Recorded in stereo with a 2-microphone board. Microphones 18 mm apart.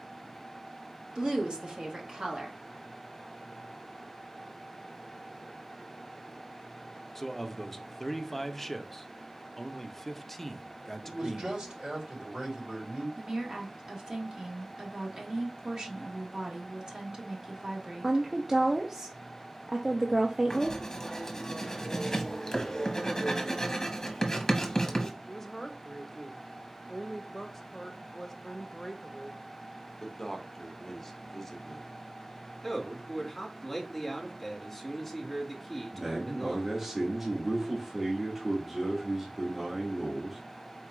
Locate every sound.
1.1 s a woman speaking: 60° right (ahead or behind), 1.4 m
7.2 s a man speaking: 10° left (ahead or behind), 0.5 m
11.0 s a man speaking: 65° right (ahead or behind), 3 m
13.2 s a woman speaking: 45° right (ahead or behind), 1.3 m
18.0 s a woman speaking: 30° right (ahead or behind), 0.6 m
20.5 s writing: 25° left (ahead or behind), 1.0 m
25.3 s a woman speaking: 15° left (ahead or behind), 0.7 m
30.0 s a man speaking: 15° left (ahead or behind), 0.9 m
32.6 s a man speaking: 5° left (ahead or behind), 1.8 m
35.9 s a man speaking: 20° right (ahead or behind), 1.3 m